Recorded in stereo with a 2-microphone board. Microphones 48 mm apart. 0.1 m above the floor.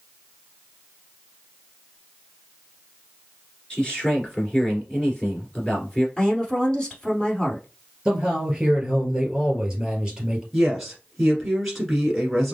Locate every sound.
3.7 s a man speaking: 20° left (ahead or behind), 1.9 m
6.2 s a woman speaking: 20° left (ahead or behind), 1.7 m
8.1 s a man speaking: 15° right (ahead or behind), 2 m
10.5 s a woman speaking: centre (ahead or behind), 1.4 m